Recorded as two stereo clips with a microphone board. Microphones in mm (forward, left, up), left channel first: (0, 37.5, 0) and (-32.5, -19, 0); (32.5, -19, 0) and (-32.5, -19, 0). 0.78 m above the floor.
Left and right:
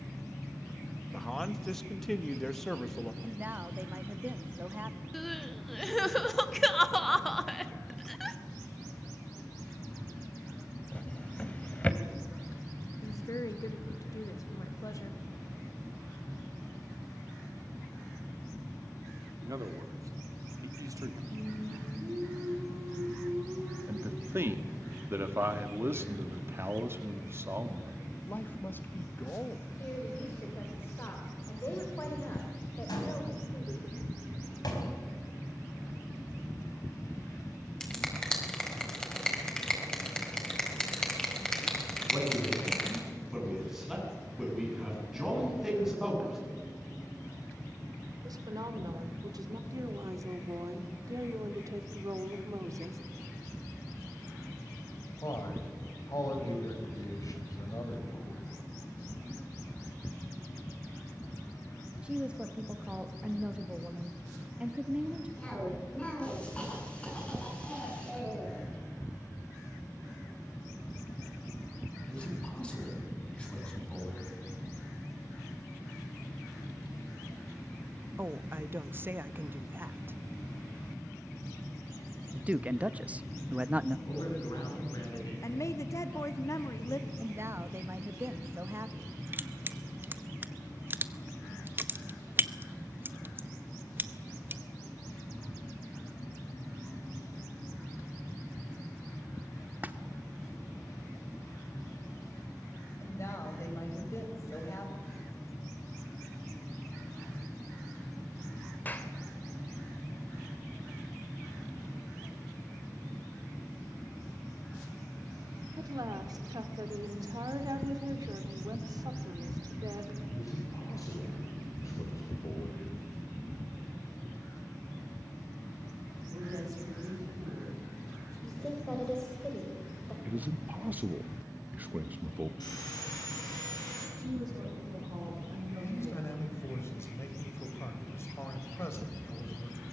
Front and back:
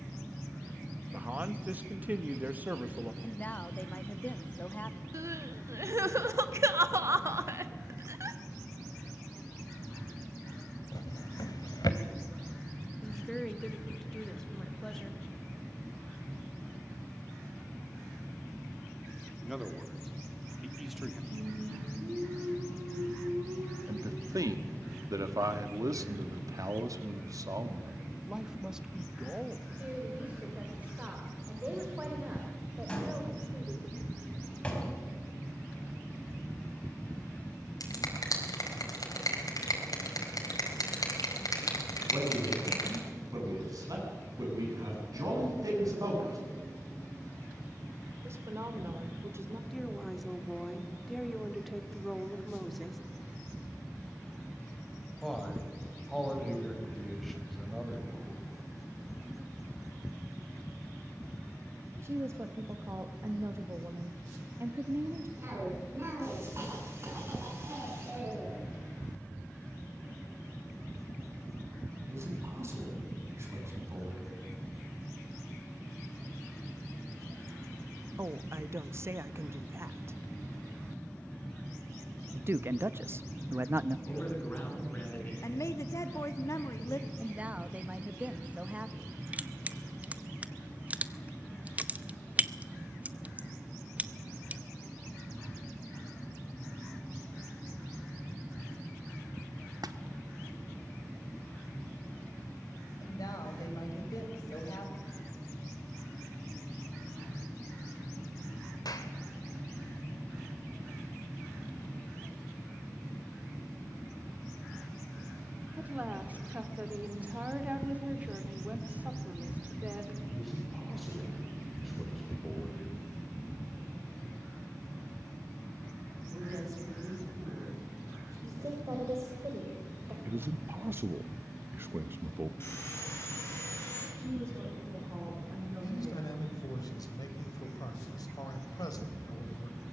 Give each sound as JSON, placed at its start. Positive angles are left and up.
{"t": 1.1, "sound": "a man speaking", "azimuth_deg": 140, "distance_m": 1.1}
{"t": 3.2, "sound": "a woman speaking", "azimuth_deg": -60, "distance_m": 1.1}
{"t": 5.1, "sound": "crying", "azimuth_deg": 150, "distance_m": 1.1}
{"t": 10.9, "sound": "a drawer", "azimuth_deg": -10, "distance_m": 1.6}
{"t": 13.0, "sound": "a woman speaking", "azimuth_deg": 85, "distance_m": 1.0}
{"t": 19.4, "sound": "a man speaking", "azimuth_deg": -90, "distance_m": 1.4}
{"t": 21.3, "sound": "singing", "azimuth_deg": -160, "distance_m": 8.0}
{"t": 23.9, "sound": "a man speaking", "azimuth_deg": -165, "distance_m": 1.6}
{"t": 28.3, "sound": "a man speaking", "azimuth_deg": 105, "distance_m": 1.1}
{"t": 29.8, "sound": "a woman speaking", "azimuth_deg": 115, "distance_m": 3.5}
{"t": 32.9, "sound": "a door slam", "azimuth_deg": 75, "distance_m": 4.5}
{"t": 37.8, "sound": "a finger snap", "azimuth_deg": -20, "distance_m": 4.5}
{"t": 42.0, "sound": "a man speaking", "azimuth_deg": 155, "distance_m": 8.5}
{"t": 48.2, "sound": "a woman speaking", "azimuth_deg": -135, "distance_m": 2.5}
{"t": 49.7, "sound": "a woman speaking", "azimuth_deg": -90, "distance_m": 2.0}
{"t": 55.2, "sound": "a man speaking", "azimuth_deg": 90, "distance_m": 4.5}
{"t": 62.0, "sound": "a woman speaking", "azimuth_deg": 175, "distance_m": 1.2}
{"t": 65.4, "sound": "a cough", "azimuth_deg": 135, "distance_m": 9.0}
{"t": 72.0, "sound": "a man speaking", "azimuth_deg": 135, "distance_m": 6.5}
{"t": 78.2, "sound": "a woman speaking", "azimuth_deg": -160, "distance_m": 0.6}
{"t": 82.3, "sound": "a man speaking", "azimuth_deg": -175, "distance_m": 0.6}
{"t": 84.1, "sound": "a man speaking", "azimuth_deg": 60, "distance_m": 7.0}
{"t": 85.4, "sound": "a woman speaking", "azimuth_deg": 30, "distance_m": 1.2}
{"t": 87.2, "sound": "a woman speaking", "azimuth_deg": -125, "distance_m": 1.1}
{"t": 89.3, "sound": "crushing", "azimuth_deg": -135, "distance_m": 0.8}
{"t": 99.8, "sound": "a splash", "azimuth_deg": 175, "distance_m": 1.2}
{"t": 103.0, "sound": "a woman speaking", "azimuth_deg": 15, "distance_m": 5.0}
{"t": 108.8, "sound": "a clap", "azimuth_deg": 0, "distance_m": 2.0}
{"t": 115.8, "sound": "a woman speaking", "azimuth_deg": -115, "distance_m": 2.0}
{"t": 120.3, "sound": "a man speaking", "azimuth_deg": 90, "distance_m": 3.5}
{"t": 126.3, "sound": "a woman speaking", "azimuth_deg": -150, "distance_m": 5.5}
{"t": 128.4, "sound": "a woman speaking", "azimuth_deg": 140, "distance_m": 3.0}
{"t": 130.2, "sound": "a man speaking", "azimuth_deg": -165, "distance_m": 0.6}
{"t": 132.6, "sound": "sawing", "azimuth_deg": 55, "distance_m": 8.0}
{"t": 134.2, "sound": "a woman speaking", "azimuth_deg": -130, "distance_m": 7.0}
{"t": 135.8, "sound": "a man speaking", "azimuth_deg": 10, "distance_m": 3.0}